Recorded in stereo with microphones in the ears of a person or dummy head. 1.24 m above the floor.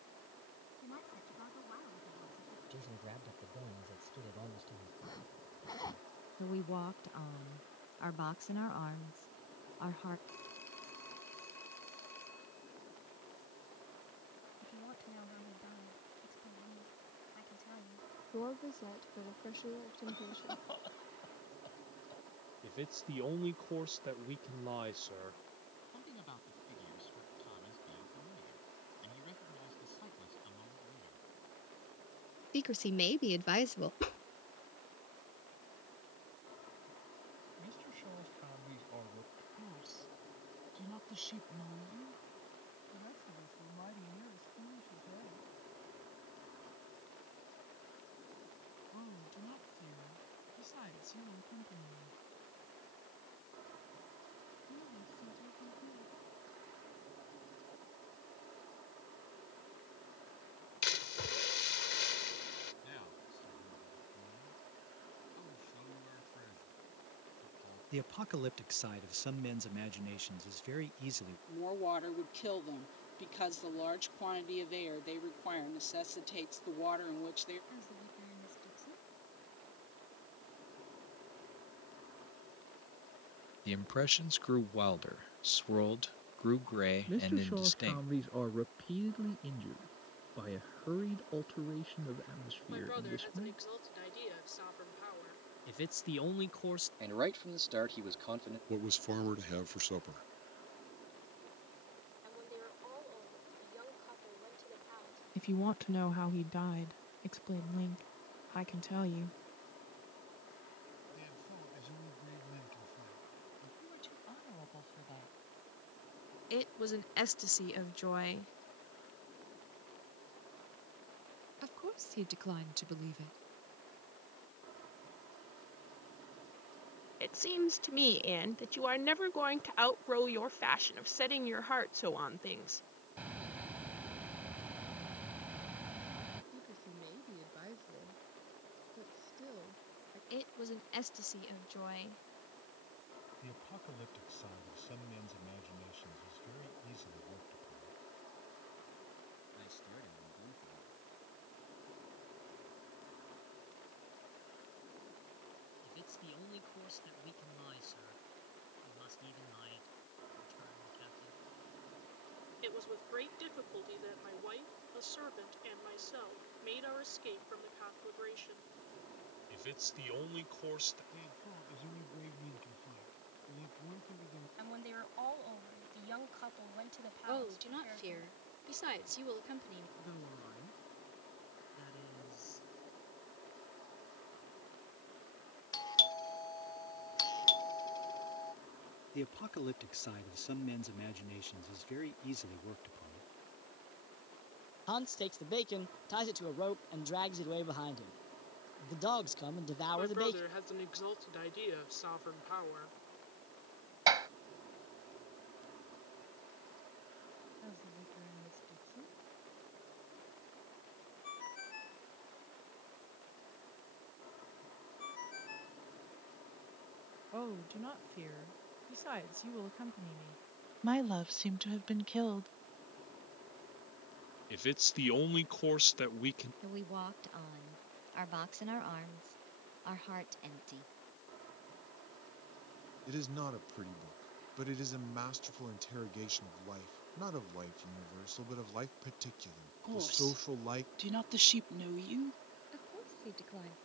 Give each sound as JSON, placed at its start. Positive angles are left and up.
{"t": 0.8, "sound": "a woman speaking", "side_deg": 65}
{"t": 2.7, "sound": "a man speaking", "side_deg": -35}
{"t": 5.0, "sound": "a zipper", "side_deg": 20}
{"t": 6.4, "sound": "a woman speaking", "side_deg": 80}
{"t": 10.3, "sound": "a phone ringing", "side_deg": 10}
{"t": 14.6, "sound": "a woman speaking", "side_deg": 50}
{"t": 18.3, "sound": "a woman speaking", "side_deg": 25}
{"t": 20.1, "sound": "a cough", "side_deg": 20}
{"t": 22.6, "sound": "a man speaking", "side_deg": -25}
{"t": 25.9, "sound": "a man speaking", "side_deg": 30}
{"t": 32.5, "sound": "a woman speaking", "side_deg": 40}
{"t": 34.0, "sound": "a whoosh", "side_deg": 45}
{"t": 37.6, "sound": "a man speaking", "side_deg": -45}
{"t": 39.5, "sound": "a woman speaking", "side_deg": 0}
{"t": 42.9, "sound": "a woman speaking", "side_deg": 45}
{"t": 48.9, "sound": "a woman speaking", "side_deg": 75}
{"t": 54.7, "sound": "a woman speaking", "side_deg": 70}
{"t": 60.8, "sound": "a splash", "side_deg": 60}
{"t": 62.8, "sound": "a man speaking", "side_deg": 60}
{"t": 67.9, "sound": "a man speaking", "side_deg": -65}
{"t": 71.5, "sound": "a woman speaking", "side_deg": 40}
{"t": 77.7, "sound": "a woman speaking", "side_deg": 60}
{"t": 83.7, "sound": "a man speaking", "side_deg": 65}
{"t": 87.1, "sound": "a man speaking", "side_deg": 0}
{"t": 92.7, "sound": "a woman speaking", "side_deg": 65}
{"t": 95.7, "sound": "a man speaking", "side_deg": 70}
{"t": 97.0, "sound": "a man speaking", "side_deg": -20}
{"t": 98.7, "sound": "a man speaking", "side_deg": -45}
{"t": 102.2, "sound": "a woman speaking", "side_deg": -15}
{"t": 105.3, "sound": "a woman speaking", "side_deg": 50}
{"t": 111.1, "sound": "a man speaking", "side_deg": 85}
{"t": 113.8, "sound": "a woman speaking", "side_deg": 30}
{"t": 116.5, "sound": "a woman speaking", "side_deg": 70}
{"t": 121.6, "sound": "a woman speaking", "side_deg": -85}
{"t": 127.2, "sound": "a woman speaking", "side_deg": 15}
{"t": 133.2, "sound": "a hiss", "side_deg": -10}
{"t": 136.5, "sound": "a woman speaking", "side_deg": -20}
{"t": 140.3, "sound": "a woman speaking", "side_deg": 75}
{"t": 143.4, "sound": "a man speaking", "side_deg": 35}
{"t": 149.6, "sound": "a man speaking", "side_deg": 80}
{"t": 155.8, "sound": "a man speaking", "side_deg": 70}
{"t": 162.6, "sound": "a woman speaking", "side_deg": -75}
{"t": 169.5, "sound": "a man speaking", "side_deg": -70}
{"t": 171.1, "sound": "a man speaking", "side_deg": 40}
{"t": 174.6, "sound": "a woman speaking", "side_deg": -60}
{"t": 177.3, "sound": "a woman speaking", "side_deg": -50}
{"t": 180.0, "sound": "a woman speaking", "side_deg": 85}
{"t": 185.7, "sound": "a doorbell", "side_deg": 20}
{"t": 189.1, "sound": "a man speaking", "side_deg": 60}
{"t": 194.9, "sound": "a man speaking", "side_deg": 25}
{"t": 200.0, "sound": "a woman speaking", "side_deg": 80}
{"t": 204.1, "sound": "a clap", "side_deg": -20}
{"t": 207.6, "sound": "a woman speaking", "side_deg": -15}
{"t": 211.2, "sound": "a ringtone", "side_deg": 50}
{"t": 217.3, "sound": "a woman speaking", "side_deg": -15}
{"t": 220.8, "sound": "a woman speaking", "side_deg": -5}
{"t": 224.5, "sound": "a man speaking", "side_deg": 60}
{"t": 226.6, "sound": "a woman speaking", "side_deg": -45}
{"t": 233.1, "sound": "a man speaking", "side_deg": -25}
{"t": 239.8, "sound": "a woman speaking", "side_deg": -50}
{"t": 242.7, "sound": "a woman speaking", "side_deg": 5}